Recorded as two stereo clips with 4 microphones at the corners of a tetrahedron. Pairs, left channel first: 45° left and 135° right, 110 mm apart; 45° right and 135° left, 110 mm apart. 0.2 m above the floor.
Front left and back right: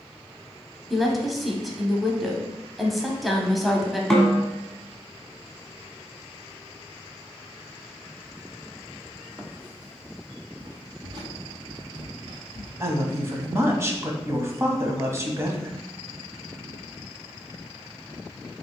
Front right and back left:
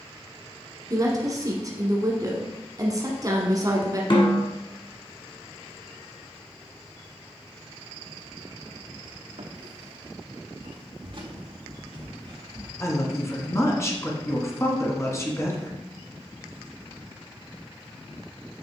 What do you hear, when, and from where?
0.9 s a woman speaking: 135° left, 1.1 m
4.1 s a snare drum: 40° right, 1.4 m
9.1 s footsteps: 145° left, 1.0 m; by 12.7 s 175° right, 3 m
12.8 s a woman speaking: 85° right, 1.3 m